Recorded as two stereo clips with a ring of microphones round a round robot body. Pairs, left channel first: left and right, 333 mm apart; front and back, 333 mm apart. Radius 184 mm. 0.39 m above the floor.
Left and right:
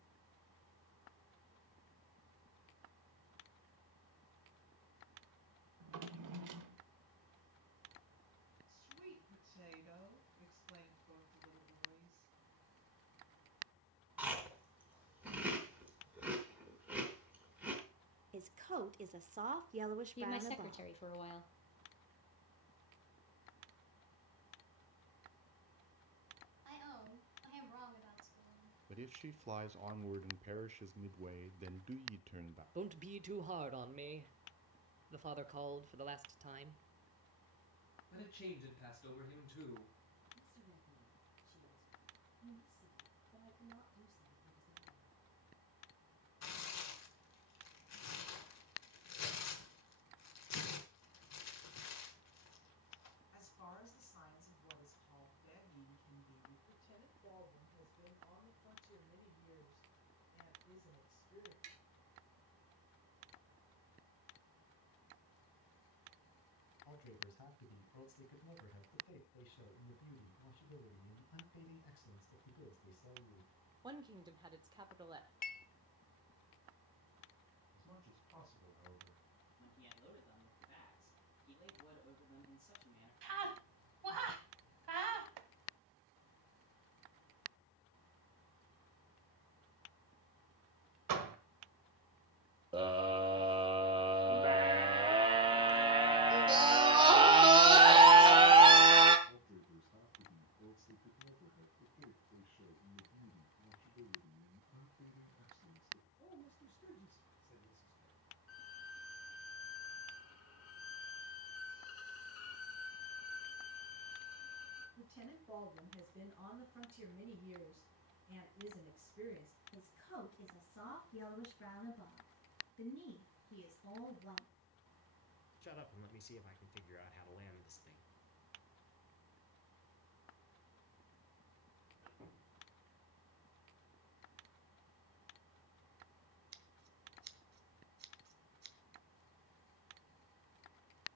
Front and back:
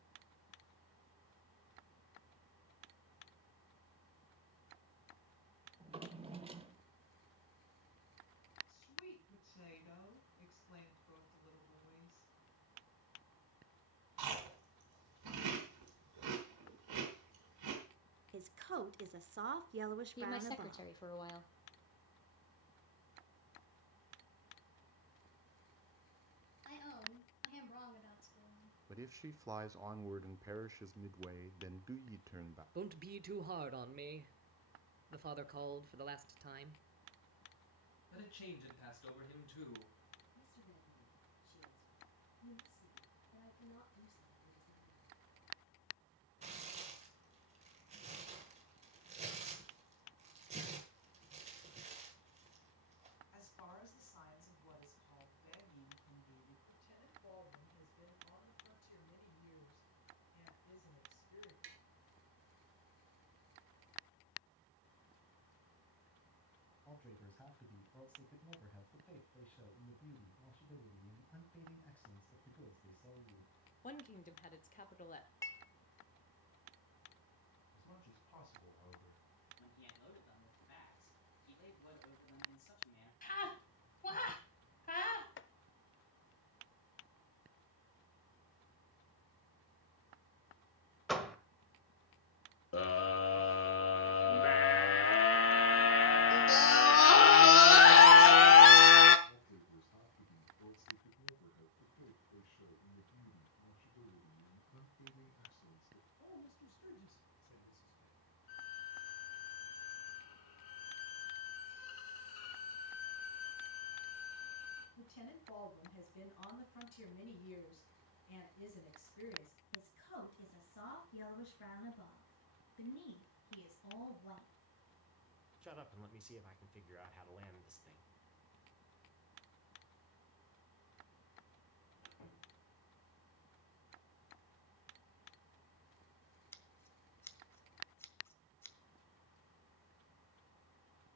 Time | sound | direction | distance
5.8 | a drawer | 110° right | 1.0 m
8.7 | a woman speaking | 25° right | 4.5 m
14.2 | chewing | 175° right | 3.5 m
18.3 | a woman speaking | 145° right | 0.9 m
20.2 | a woman speaking | 55° left | 1.1 m
26.6 | a woman speaking | 60° right | 3 m
28.9 | a man speaking | 115° right | 0.8 m
32.8 | a man speaking | 140° right | 0.9 m
38.1 | a man speaking | 25° left | 4.5 m
40.4 | a woman speaking | 10° right | 5.5 m
46.4 | tearing paper | 115° left | 1.5 m
53.3 | a woman speaking | 35° left | 4 m
56.7 | a woman speaking | 10° left | 7 m
61.6 | tapping | 125° right | 1.6 m
66.8 | a man speaking | 85° left | 2.5 m
73.8 | a woman speaking | 30° right | 1.3 m
75.4 | dishes clattering | 70° left | 0.6 m
77.7 | a man speaking | straight ahead | 4 m
79.6 | a man speaking | 10° left | 7 m
83.2 | a scream | 65° right | 3 m
85.4 | chopping | 60° right | 0.5 m
91.1 | a door slam | 90° right | 1.6 m
92.7 | a scream | 20° right | 1.2 m
99.3 | a man speaking | straight ahead | 6.5 m
106.2 | a man speaking | 5° left | 6.5 m
108.5 | a violin | 35° left | 1.2 m
115.0 | a woman speaking | 5° right | 5.5 m
119.7 | a woman speaking | 30° left | 7 m
125.6 | a man speaking | 95° left | 1.3 m
131.9 | a squeak | 10° right | 6 m
136.5 | scissors | 75° right | 0.8 m